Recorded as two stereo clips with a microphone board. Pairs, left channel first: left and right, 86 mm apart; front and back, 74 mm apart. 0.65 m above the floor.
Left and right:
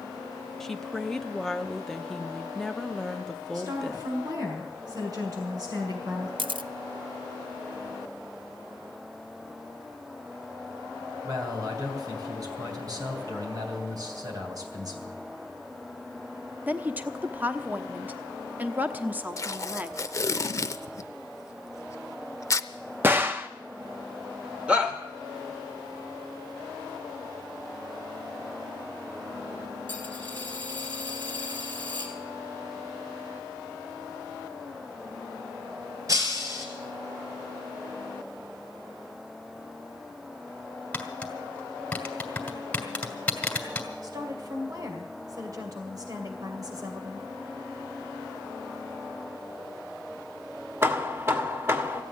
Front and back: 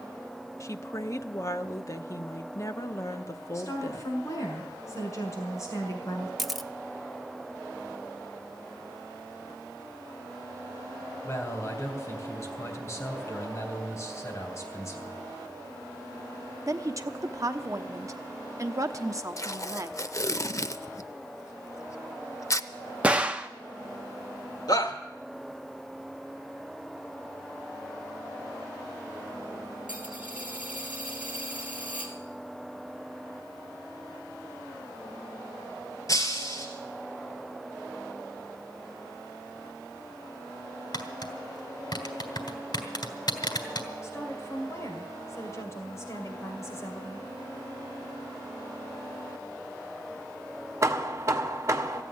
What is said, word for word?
She prayed wildly that he might never learn the full Start bit. From where? Said a gentleman standing by. Well, I don't think he was quite himself during that illness, said Alice Principal. Then he took the pot of ointment and rubbed himself on the leg. Ah! Standing by Missus Evelyn.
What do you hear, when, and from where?
0.6 s a woman speaking: 5° left, 0.8 m
3.5 s a woman speaking: 50° right, 6 m
6.4 s a camera shutter: 90° right, 0.6 m
11.2 s a man speaking: 50° right, 3 m
16.7 s a woman speaking: 155° right, 1.0 m
19.4 s tape being pulled: 40° left, 0.5 m
23.0 s a gunshot: 125° right, 0.9 m
24.7 s a shout: 15° right, 2.5 m
29.9 s a dropped coin: 110° right, 2.5 m
36.1 s breaking glass: 40° right, 2.5 m
40.9 s tapping: 15° left, 1.8 m
44.0 s a woman speaking: 45° right, 2.5 m
50.8 s hammering: 140° right, 1.4 m